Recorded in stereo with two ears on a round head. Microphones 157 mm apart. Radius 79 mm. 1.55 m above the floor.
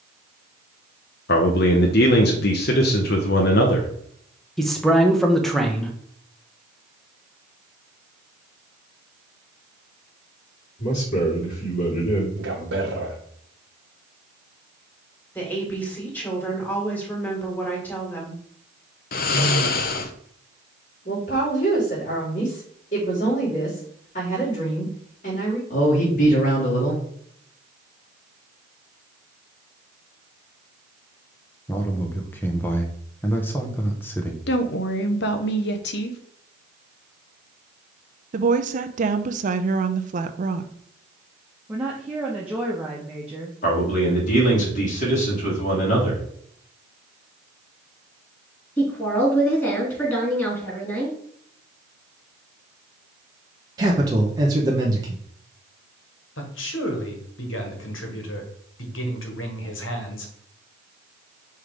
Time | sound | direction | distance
1.3 | a man speaking | 60° left (ahead or behind) | 0.9 m
4.6 | a man speaking | centre (ahead or behind) | 1.0 m
10.8 | a man speaking | 50° left (ahead or behind) | 3.5 m
12.3 | a man speaking | 85° right | 1.2 m
15.3 | a woman speaking | 10° left (ahead or behind) | 1.9 m
19.1 | snoring | 55° left (ahead or behind) | 0.7 m
21.1 | a woman speaking | 55° left (ahead or behind) | 3.5 m
25.7 | a man speaking | 50° left (ahead or behind) | 2.5 m
31.7 | a man speaking | 10° left (ahead or behind) | 0.9 m
34.5 | a woman speaking | 70° left (ahead or behind) | 0.9 m
38.3 | a woman speaking | 45° right (ahead or behind) | 0.6 m
41.7 | a woman speaking | 10° right (ahead or behind) | 1.1 m
43.6 | a man speaking | 50° left (ahead or behind) | 3 m
48.8 | a woman speaking | 15° left (ahead or behind) | 3.5 m
53.8 | a man speaking | 20° right (ahead or behind) | 0.9 m
56.4 | a man speaking | 80° left | 1.7 m